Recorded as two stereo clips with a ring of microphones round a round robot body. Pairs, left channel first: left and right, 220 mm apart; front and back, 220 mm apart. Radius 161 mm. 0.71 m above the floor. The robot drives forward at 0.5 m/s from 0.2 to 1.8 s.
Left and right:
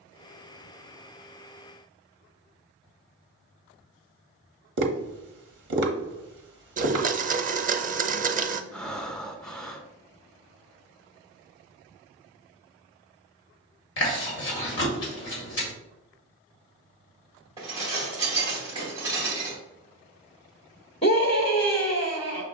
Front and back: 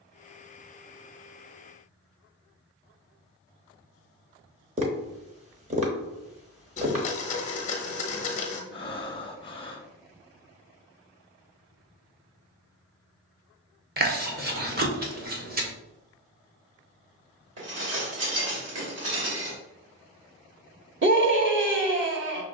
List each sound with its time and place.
4.8 s tapping: 120° right, 0.8 m
6.8 s a blender: 50° right, 0.5 m
8.7 s breathing: 10° left, 0.8 m
14.0 s chewing: 135° left, 1.4 m
17.6 s dishes clattering: 170° right, 1.8 m
21.0 s a scream: 155° left, 1.7 m